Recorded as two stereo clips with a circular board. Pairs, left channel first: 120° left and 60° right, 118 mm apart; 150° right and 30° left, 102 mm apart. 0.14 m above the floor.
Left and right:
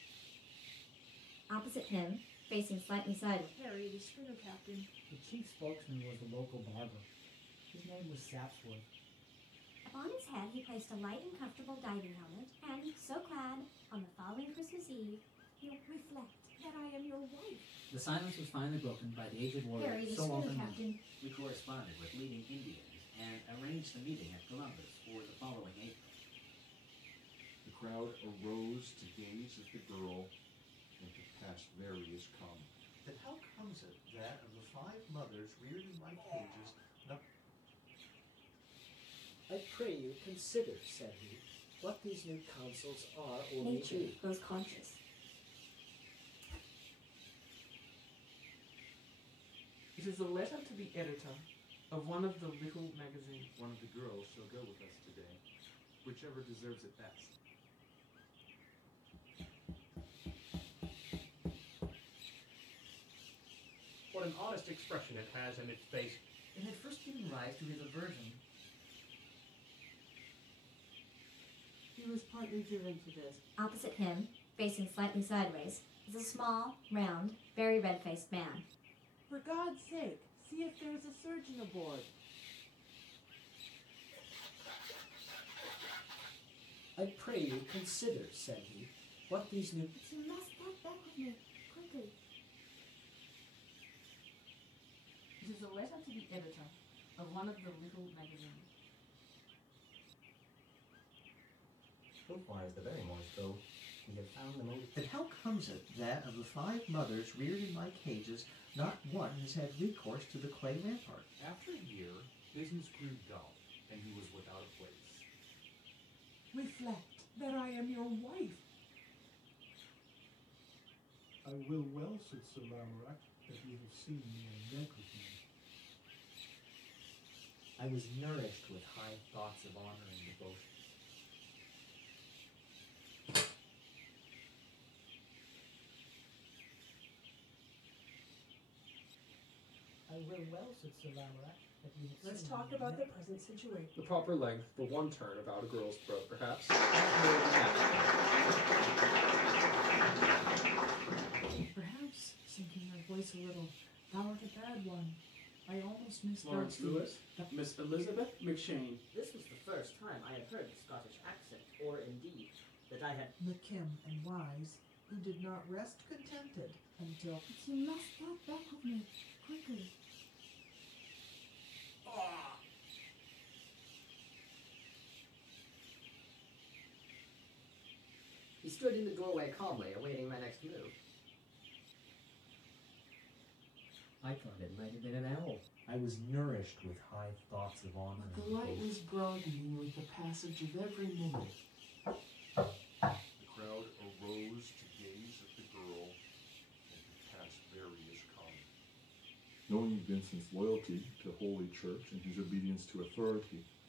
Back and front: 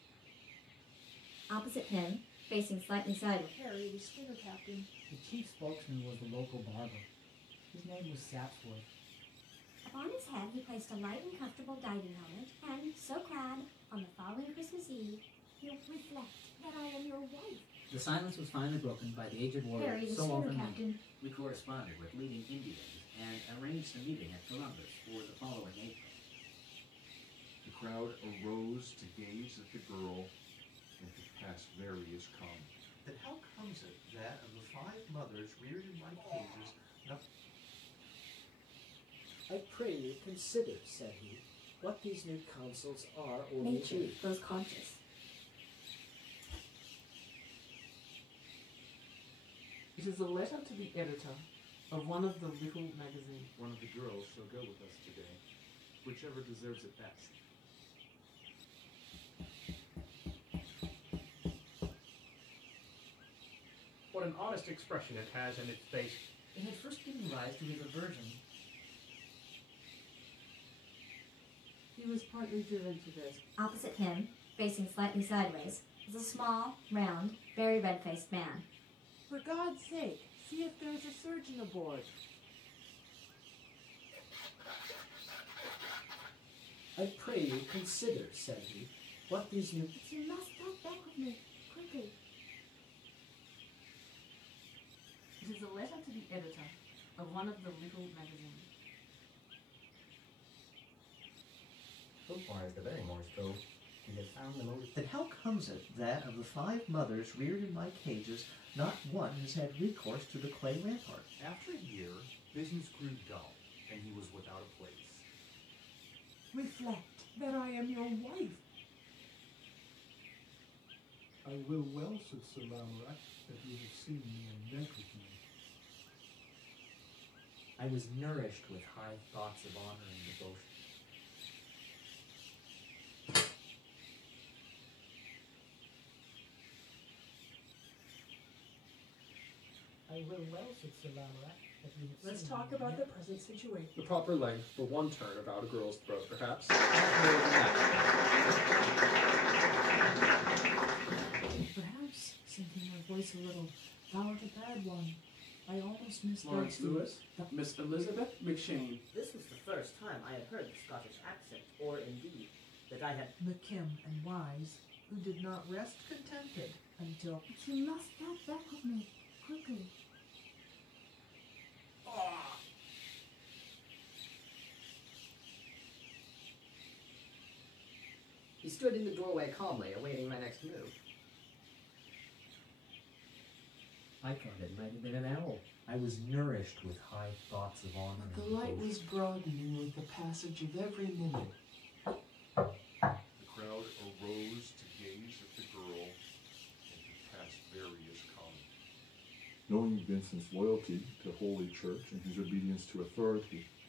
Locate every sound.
1.5 s a woman speaking: 5° right, 1.1 m
3.6 s a woman speaking: 145° right, 2 m
5.1 s a man speaking: 15° right, 1.3 m
9.8 s a woman speaking: 15° left, 1.1 m
15.9 s a woman speaking: 170° left, 1.1 m
17.9 s a man speaking: 145° left, 1.4 m
19.8 s a woman speaking: 100° left, 1.4 m
21.2 s a man speaking: 160° left, 1.9 m
27.6 s a man speaking: 145° left, 2.0 m
33.0 s a man speaking: 55° right, 1.7 m
36.1 s a man speaking: 170° left, 2 m
39.5 s a man speaking: 155° right, 2 m
43.6 s a woman speaking: 20° right, 1.1 m
46.4 s tearing paper: 175° right, 1.4 m
50.0 s a woman speaking: 150° right, 2.0 m
53.6 s a man speaking: 140° right, 2 m
59.1 s tapping: 150° right, 1.2 m
64.1 s a man speaking: 25° right, 1.2 m
66.5 s a man speaking: 150° right, 2.5 m
72.0 s a woman speaking: 5° left, 1.6 m
73.6 s a woman speaking: 25° left, 1.2 m
79.3 s a woman speaking: 110° left, 1.0 m
84.1 s a squeak: 160° left, 1.7 m
87.0 s a man speaking: 145° right, 1.1 m
90.0 s a woman speaking: 140° left, 1.4 m
95.4 s a woman speaking: 155° left, 2.5 m
102.3 s a man speaking: 155° left, 2.5 m
105.0 s a man speaking: 70° left, 1.8 m
111.4 s a man speaking: 155° left, 1.8 m
116.5 s a woman speaking: 65° left, 1.9 m
121.4 s a man speaking: straight ahead, 1.7 m
127.8 s a man speaking: 150° left, 1.5 m
133.3 s dripping: 105° right, 0.6 m
140.1 s a man speaking: 80° left, 1.4 m
142.2 s a woman speaking: 160° left, 2.0 m
144.0 s a man speaking: 155° left, 1.7 m
146.7 s a clap: 140° left, 1.3 m
151.8 s a woman speaking: 160° right, 1.4 m
156.4 s a woman speaking: 45° left, 1.8 m
159.1 s a man speaking: 100° right, 1.1 m
163.4 s a woman speaking: 45° right, 1.4 m
167.5 s a woman speaking: 30° right, 1.9 m
172.1 s a man speaking: 25° left, 1.1 m
178.6 s a man speaking: 15° right, 1.2 m
184.2 s a man speaking: 145° left, 2 m
185.9 s a man speaking: 150° left, 2 m
188.2 s a woman speaking: 55° right, 1.2 m
191.3 s knocking: 155° left, 2 m
193.4 s a man speaking: 75° right, 1.1 m
199.7 s a man speaking: 70° left, 1.3 m